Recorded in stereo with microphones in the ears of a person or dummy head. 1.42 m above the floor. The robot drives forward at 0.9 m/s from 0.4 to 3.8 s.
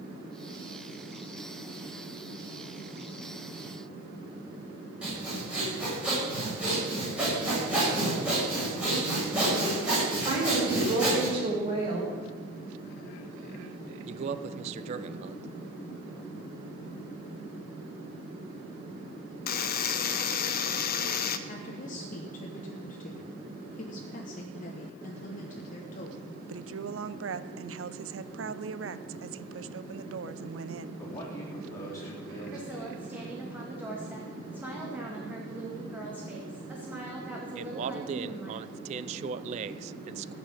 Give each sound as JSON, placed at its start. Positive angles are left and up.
{"t": 5.0, "sound": "sawing", "side_deg": -5, "distance_m": 7.0}
{"t": 10.2, "sound": "a woman speaking", "side_deg": -30, "distance_m": 5.5}
{"t": 14.1, "sound": "a man speaking", "side_deg": -40, "distance_m": 0.9}
{"t": 19.5, "sound": "a buzzer", "side_deg": 50, "distance_m": 0.6}
{"t": 21.5, "sound": "a woman speaking", "side_deg": 40, "distance_m": 1.2}
{"t": 26.5, "sound": "a woman speaking", "side_deg": -75, "distance_m": 0.7}
{"t": 31.0, "sound": "a man speaking", "side_deg": 15, "distance_m": 4.0}
{"t": 32.5, "sound": "a woman speaking", "side_deg": -10, "distance_m": 1.9}
{"t": 37.5, "sound": "a man speaking", "side_deg": -40, "distance_m": 0.6}